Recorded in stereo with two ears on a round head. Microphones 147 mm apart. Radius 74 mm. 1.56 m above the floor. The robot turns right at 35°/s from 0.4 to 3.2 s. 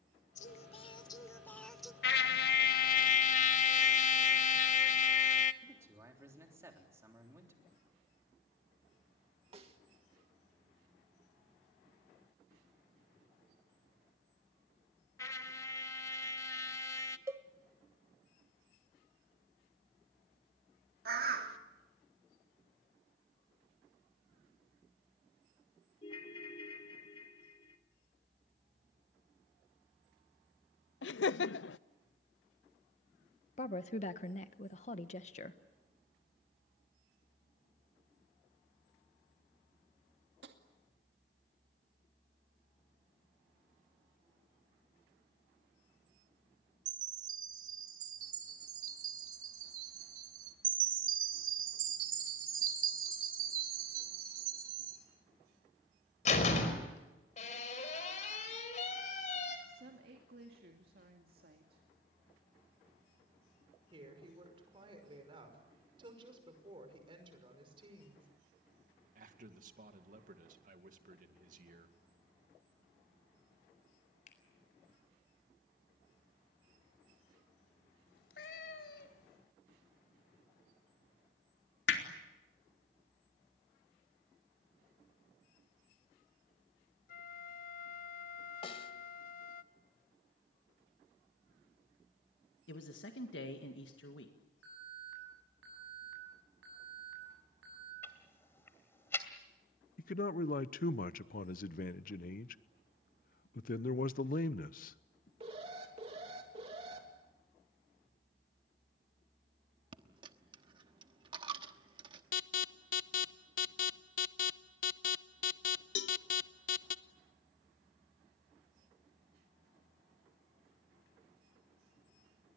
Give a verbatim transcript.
Jingle bells, jingle bells, jingle... Hitherto I've risen at seven, summer and winter. Barbara threw back her neck with a haughty gesture. Some eight glaciers are in sight. Here he worked quietly enough, till just before he entered on his teens. After the spotted leopardess, I whispered in his ear. It was the second day in Easter week. He could not rely too much upon his advantage in age. But then there was the lameness.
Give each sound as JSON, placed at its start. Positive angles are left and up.
{"t": 0.3, "sound": "singing", "azimuth_deg": 130, "distance_m": 1.0}
{"t": 2.0, "sound": "a trumpet", "azimuth_deg": 85, "distance_m": 1.2}
{"t": 5.6, "sound": "a man speaking", "side_deg": -15, "distance_m": 3.5}
{"t": 9.5, "sound": "a snare drum", "side_deg": -40, "distance_m": 2.0}
{"t": 15.2, "sound": "a trumpet", "side_deg": 20, "distance_m": 0.9}
{"t": 17.3, "sound": "a cowbell", "side_deg": -20, "distance_m": 1.4}
{"t": 21.1, "sound": "a bird", "side_deg": -65, "distance_m": 2.0}
{"t": 26.0, "sound": "a ringtone", "side_deg": 30, "distance_m": 1.5}
{"t": 31.0, "sound": "laughter", "side_deg": 80, "distance_m": 0.5}
{"t": 33.6, "sound": "a woman speaking", "side_deg": 45, "distance_m": 1.3}
{"t": 40.4, "sound": "tapping", "side_deg": -80, "distance_m": 2.5}
{"t": 46.9, "sound": "a chime", "side_deg": -50, "distance_m": 2.0}
{"t": 50.6, "sound": "a chime", "side_deg": -60, "distance_m": 3.5}
{"t": 56.2, "sound": "a door slam", "side_deg": 45, "distance_m": 5.0}
{"t": 59.7, "sound": "a woman speaking", "side_deg": -65, "distance_m": 2.5}
{"t": 63.9, "sound": "a woman speaking", "side_deg": -35, "distance_m": 5.5}
{"t": 69.2, "sound": "a man speaking", "side_deg": -50, "distance_m": 2.0}
{"t": 74.3, "sound": "a finger snap", "side_deg": 50, "distance_m": 4.0}
{"t": 78.1, "sound": "a cat meowing", "side_deg": 70, "distance_m": 3.5}
{"t": 81.9, "sound": "hammering", "side_deg": 80, "distance_m": 3.5}
{"t": 87.1, "sound": "a flute", "side_deg": 55, "distance_m": 0.8}
{"t": 88.6, "sound": "a snare drum", "side_deg": 35, "distance_m": 1.9}
{"t": 92.7, "sound": "a man speaking", "side_deg": 80, "distance_m": 1.9}
{"t": 94.6, "sound": "an alarm", "side_deg": -80, "distance_m": 9.0}
{"t": 98.0, "sound": "ticking", "side_deg": 15, "distance_m": 2.5}
{"t": 100.0, "sound": "a man speaking", "side_deg": 55, "distance_m": 0.8}
{"t": 105.4, "sound": "an alarm", "side_deg": -35, "distance_m": 3.5}
{"t": 109.9, "sound": "a dropped coin", "side_deg": -30, "distance_m": 1.2}
{"t": 112.3, "sound": "an alarm", "side_deg": 55, "distance_m": 0.8}
{"t": 116.0, "sound": "a cowbell", "side_deg": 80, "distance_m": 0.8}